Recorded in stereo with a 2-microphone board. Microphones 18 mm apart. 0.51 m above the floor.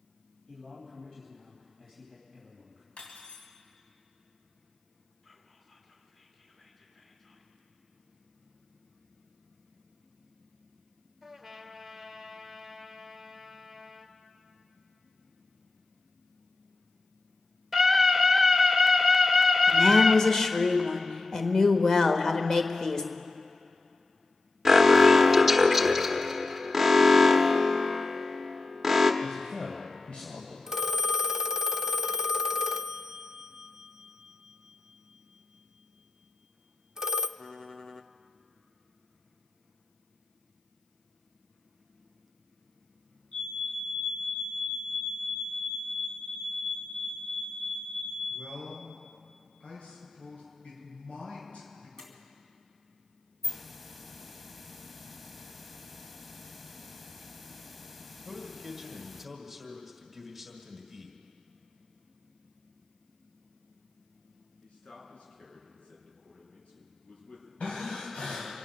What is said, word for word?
He longed for riches now, as he had ever longed for. But was I not thinking late at bedtime? The man was a shrewd one, and knew well how to make these detected. He saw them. Well, I suppose it might be. Go to the kitchen and tell the servants to give you something to eat. He stopped his carriage and said the court was with him.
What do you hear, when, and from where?
0.5 s a man speaking: 30° left (ahead or behind), 3 m
3.0 s cutlery clinking: 65° left (ahead or behind), 2 m
5.2 s whispering: 10° left (ahead or behind), 1.6 m
11.2 s a trumpet: 5° right (ahead or behind), 1.8 m
17.7 s a scream: 5° left (ahead or behind), 1.7 m
19.7 s a woman speaking: 25° left (ahead or behind), 1.4 m
24.6 s an alarm: 10° right (ahead or behind), 0.9 m
29.2 s a man speaking: 55° left (ahead or behind), 2.5 m
30.7 s a phone ringing: 25° right (ahead or behind), 0.5 m
37.4 s typing on a keyboard: 25° left (ahead or behind), 0.6 m
43.3 s a fire alarm: 50° left (ahead or behind), 4.5 m
48.3 s a man speaking: 80° left, 7 m
52.0 s a door slam: 25° left (ahead or behind), 3 m
53.4 s a hiss: 5° left (ahead or behind), 0.6 m
58.2 s a man speaking: 10° right (ahead or behind), 2 m
64.6 s a man speaking: 75° left (ahead or behind), 5.5 m
67.6 s breathing: 75° left (ahead or behind), 3.5 m